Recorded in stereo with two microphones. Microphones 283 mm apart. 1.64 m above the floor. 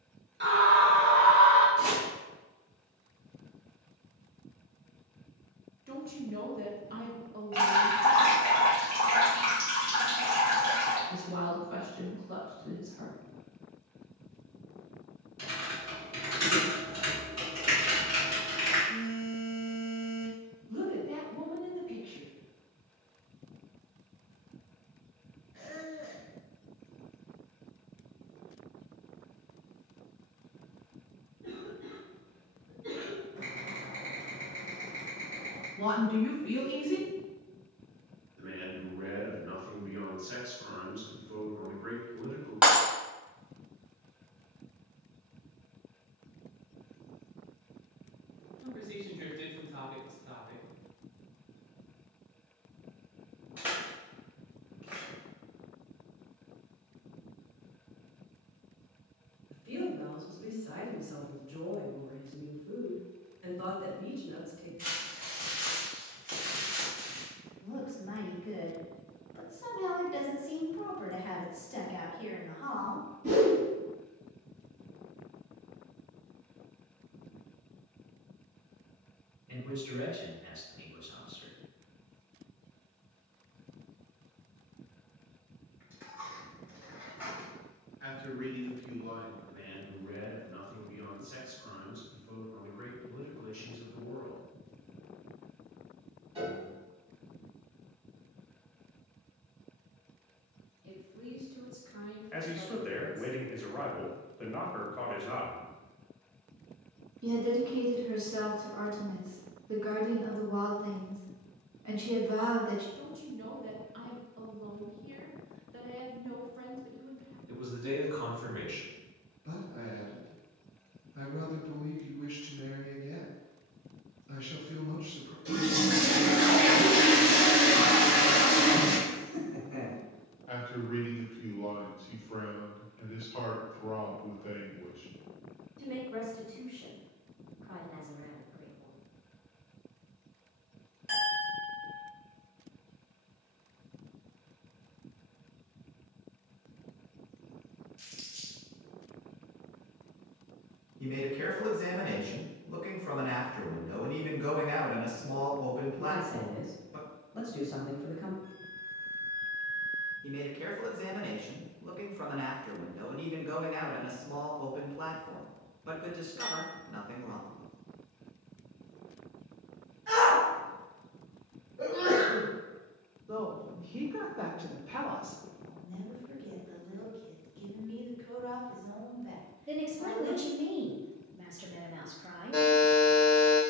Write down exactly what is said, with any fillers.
Don't you know that I'm allergic? This wild question clutched at his heart. Look at that woman in the picture. Lawton, do you feel easy? The man who read of nothing beyond sex crimes could vote on a great political... Conversation drifted from topic to topic. Field Mouse was beside himself with joy over his new food and thought that beech nuts tasted... Looks mighty good, but somehow it doesn't seem proper to have it stuck out here in the hall. In which direction? Asked an English officer. After reading a few lines, the man who read of nothing beyond sex crimes could vote on the great political issues of the world. It flees to its kind. As he stood there, waiting his arrival, the knocker caught his eye. She had dedicated herself to Artemis, the guardian of the wildlings, and she had vowed that she... Don't you know that I'm alone here? That I have no friends but you and Pat? It was the day of confirmation. But, I added, I rather believe you wish to marry again. I shall feel much surprised. After reading a few lines, he frowned, and his heart throbbed with anguish. To make restitution, cried Mazarin, grateful. He made a careful examination, looking from an after window and even going out on a small open platform. My say is, but let's do something for the company. He made a careful examination, looking from an after window and even going out on a small open platform, but could discover nothing wrong. Though, when he got back to the palace... I'll never forget the little kid giving me the coat off his own back. Then explain what you mean, Master Meadow Mouse cried.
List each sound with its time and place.
0.4 s a scream: 40° right (ahead or behind), 0.6 m; by 1.7 s 70° right (ahead or behind), 1.0 m
1.8 s chopping: 55° right (ahead or behind), 1.2 m
5.9 s a woman speaking: 35° right (ahead or behind), 0.6 m
7.5 s dripping: 70° right (ahead or behind), 0.9 m
11.1 s a woman speaking: 55° right (ahead or behind), 1.8 m
15.4 s typing on a keyboard: 60° right (ahead or behind), 1.0 m
18.9 s a phone buzzing: 40° right (ahead or behind), 0.5 m
20.7 s a woman speaking: 85° right, 1.5 m
25.5 s a squeak: 45° right (ahead or behind), 0.8 m
31.4 s a cough: 85° right, 0.8 m
33.4 s typing on a keyboard: 25° right (ahead or behind), 0.9 m
35.8 s a woman speaking: 45° left (ahead or behind), 0.7 m
38.4 s a man speaking: 55° right (ahead or behind), 1.0 m
42.6 s breaking glass: 5° right (ahead or behind), 0.9 m
48.6 s a man speaking: 40° right (ahead or behind), 0.9 m
53.6 s crushing: 5° right (ahead or behind), 1.0 m
59.5 s a woman speaking: 60° right (ahead or behind), 1.6 m
64.8 s crumpling: 30° right (ahead or behind), 1.1 m
67.6 s a woman speaking: 20° left (ahead or behind), 1.0 m
73.2 s a whoosh: 25° right (ahead or behind), 0.9 m
79.5 s a man speaking: 75° right (ahead or behind), 1.6 m
85.8 s a dropped coin: 5° right (ahead or behind), 0.9 m
88.0 s a man speaking: 60° right (ahead or behind), 1.8 m
89.5 s a man speaking: 75° right (ahead or behind), 1.7 m
96.3 s a piano: 20° right (ahead or behind), 1.2 m
100.8 s a woman speaking: 55° right (ahead or behind), 1.1 m
102.3 s a man speaking: centre (ahead or behind), 0.8 m
107.2 s a woman speaking: 80° right, 0.8 m
113.0 s a woman speaking: 50° right (ahead or behind), 0.6 m
117.5 s a man speaking: 60° right (ahead or behind), 0.8 m
119.4 s a man speaking: 50° right (ahead or behind), 1.9 m
125.5 s a toilet flushing: 50° right (ahead or behind), 1.9 m
129.1 s laughter: 55° right (ahead or behind), 1.6 m
130.5 s a man speaking: 25° left (ahead or behind), 0.7 m
135.8 s a woman speaking: 65° right (ahead or behind), 1.4 m
141.1 s a clink: 35° right (ahead or behind), 1.0 m
148.0 s crumpling: 25° right (ahead or behind), 0.8 m
151.0 s a man speaking: 55° right (ahead or behind), 1.6 m
156.0 s a man speaking: 10° left (ahead or behind), 1.0 m
158.4 s a flute: 65° right (ahead or behind), 1.8 m
160.2 s a man speaking: 75° right (ahead or behind), 0.8 m
166.4 s a clink: 60° right (ahead or behind), 1.4 m
170.1 s a shout: 60° right (ahead or behind), 1.5 m
171.8 s a sneeze: 60° right (ahead or behind), 1.8 m
173.3 s a woman speaking: 70° right (ahead or behind), 1.2 m
175.7 s a woman speaking: 60° right (ahead or behind), 0.9 m
179.7 s a woman speaking: 25° right (ahead or behind), 0.6 m
182.5 s a buzzer: 5° left (ahead or behind), 0.7 m